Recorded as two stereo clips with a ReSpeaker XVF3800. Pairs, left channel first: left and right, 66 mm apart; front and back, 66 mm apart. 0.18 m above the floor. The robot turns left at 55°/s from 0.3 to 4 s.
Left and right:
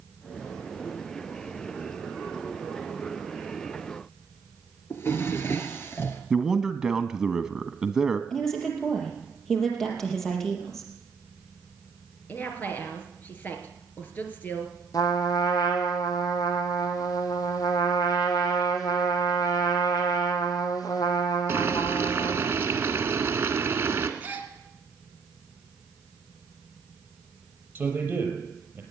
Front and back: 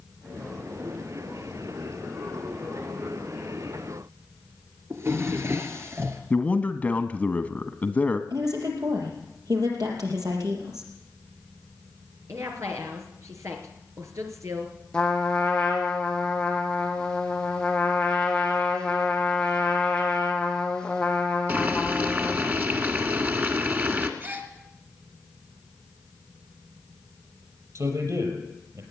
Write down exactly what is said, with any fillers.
He wandered down to the river, and there... And he was a good boy. He lived up to his ideals. In our play hours, she sat or stood still. So they did.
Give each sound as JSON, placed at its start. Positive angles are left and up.
{"t": 4.9, "sound": "a drawer", "azimuth_deg": 140, "distance_m": 2.0}
{"t": 6.3, "sound": "a man speaking", "azimuth_deg": -20, "distance_m": 1.1}
{"t": 8.3, "sound": "a woman speaking", "azimuth_deg": 175, "distance_m": 5.0}
{"t": 12.3, "sound": "a woman speaking", "azimuth_deg": 150, "distance_m": 3.5}
{"t": 14.9, "sound": "a trumpet", "azimuth_deg": 80, "distance_m": 2.0}
{"t": 21.5, "sound": "boiling", "azimuth_deg": -130, "distance_m": 1.6}
{"t": 24.2, "sound": "a gasp", "azimuth_deg": -140, "distance_m": 1.3}
{"t": 27.8, "sound": "a man speaking", "azimuth_deg": -155, "distance_m": 5.0}